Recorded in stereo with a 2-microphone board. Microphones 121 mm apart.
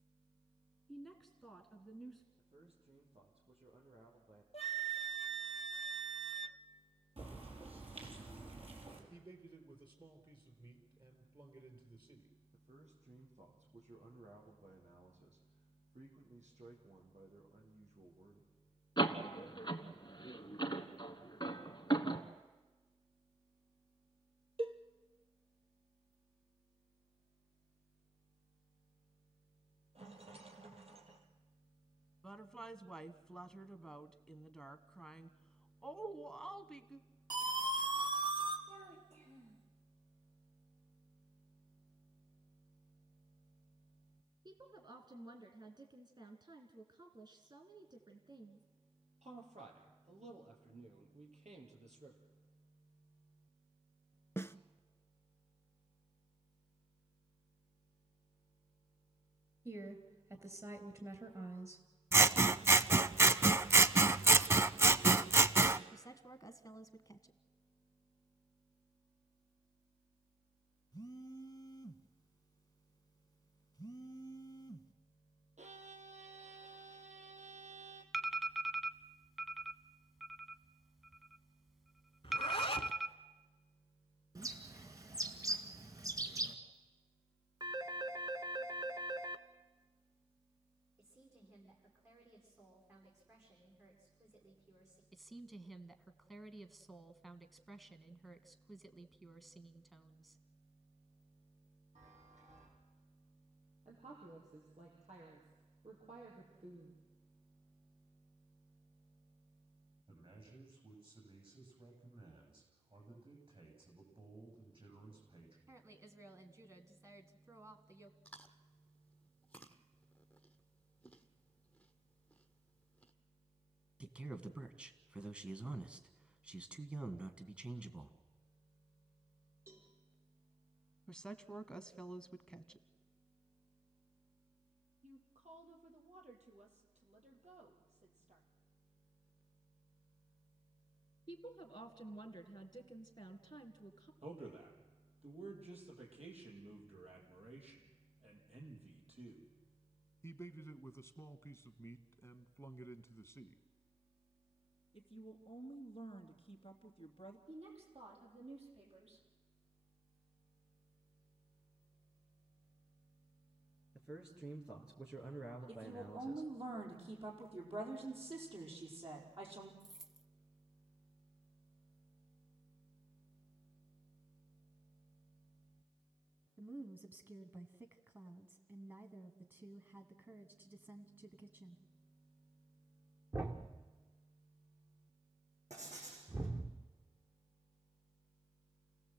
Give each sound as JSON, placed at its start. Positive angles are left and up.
{"t": 0.9, "sound": "a woman speaking", "side_deg": 5, "distance_m": 1.8}
{"t": 2.4, "sound": "a man speaking", "side_deg": -55, "distance_m": 6.5}
{"t": 4.5, "sound": "a flute", "side_deg": 60, "distance_m": 0.8}
{"t": 7.2, "sound": "a bird", "side_deg": -50, "distance_m": 4.5}
{"t": 9.1, "sound": "a man speaking", "side_deg": -40, "distance_m": 4.0}
{"t": 12.5, "sound": "a man speaking", "side_deg": -75, "distance_m": 5.5}
{"t": 19.0, "sound": "a door slam", "side_deg": 40, "distance_m": 1.4}
{"t": 24.6, "sound": "a cowbell", "side_deg": -50, "distance_m": 1.5}
{"t": 29.9, "sound": "a rattle", "side_deg": -55, "distance_m": 2.5}
{"t": 32.2, "sound": "a woman speaking", "side_deg": 5, "distance_m": 1.0}
{"t": 37.3, "sound": "a siren", "side_deg": -40, "distance_m": 2.5}
{"t": 38.7, "sound": "a child speaking", "side_deg": -65, "distance_m": 7.5}
{"t": 44.5, "sound": "a woman speaking", "side_deg": -35, "distance_m": 2.0}
{"t": 49.2, "sound": "a man speaking", "side_deg": -70, "distance_m": 5.0}
{"t": 54.4, "sound": "a snare drum", "side_deg": 20, "distance_m": 0.7}
{"t": 59.6, "sound": "a woman speaking", "side_deg": -25, "distance_m": 3.0}
{"t": 62.1, "sound": "scissors", "side_deg": -25, "distance_m": 0.5}
{"t": 65.9, "sound": "a woman speaking", "side_deg": 30, "distance_m": 1.3}
{"t": 70.9, "sound": "a phone buzzing", "side_deg": 35, "distance_m": 1.2}
{"t": 75.6, "sound": "a violin", "side_deg": -80, "distance_m": 2.0}
{"t": 78.1, "sound": "an alarm", "side_deg": 0, "distance_m": 0.8}
{"t": 82.2, "sound": "a zipper", "side_deg": 50, "distance_m": 0.8}
{"t": 84.3, "sound": "a bird", "side_deg": -30, "distance_m": 1.9}
{"t": 87.6, "sound": "a phone ringing", "side_deg": -40, "distance_m": 1.0}
{"t": 91.0, "sound": "a woman speaking", "side_deg": -25, "distance_m": 9.5}
{"t": 95.1, "sound": "a woman speaking", "side_deg": 0, "distance_m": 1.4}
{"t": 102.0, "sound": "a chime", "side_deg": -80, "distance_m": 5.5}
{"t": 103.8, "sound": "a woman speaking", "side_deg": -75, "distance_m": 4.5}
{"t": 110.1, "sound": "a man speaking", "side_deg": -50, "distance_m": 10.0}
{"t": 115.7, "sound": "a woman speaking", "side_deg": -25, "distance_m": 1.5}
{"t": 118.2, "sound": "chewing", "side_deg": 10, "distance_m": 1.4}
{"t": 124.0, "sound": "a man speaking", "side_deg": -10, "distance_m": 1.4}
{"t": 129.7, "sound": "a cowbell", "side_deg": -20, "distance_m": 5.5}
{"t": 131.1, "sound": "a woman speaking", "side_deg": 5, "distance_m": 1.0}
{"t": 135.0, "sound": "a woman speaking", "side_deg": -75, "distance_m": 4.0}
{"t": 141.3, "sound": "a woman speaking", "side_deg": 35, "distance_m": 2.5}
{"t": 144.2, "sound": "a man speaking", "side_deg": -65, "distance_m": 6.0}
{"t": 150.2, "sound": "a man speaking", "side_deg": 25, "distance_m": 1.2}
{"t": 154.9, "sound": "a woman speaking", "side_deg": 50, "distance_m": 3.0}
{"t": 157.5, "sound": "a woman speaking", "side_deg": -60, "distance_m": 7.0}
{"t": 163.9, "sound": "a man speaking", "side_deg": -5, "distance_m": 3.0}
{"t": 165.7, "sound": "a woman speaking", "side_deg": -50, "distance_m": 5.0}
{"t": 169.8, "sound": "keys jangling", "side_deg": -5, "distance_m": 0.9}
{"t": 176.6, "sound": "a woman speaking", "side_deg": -15, "distance_m": 1.3}
{"t": 183.3, "sound": "a thud", "side_deg": -30, "distance_m": 2.5}
{"t": 185.7, "sound": "writing", "side_deg": -75, "distance_m": 7.5}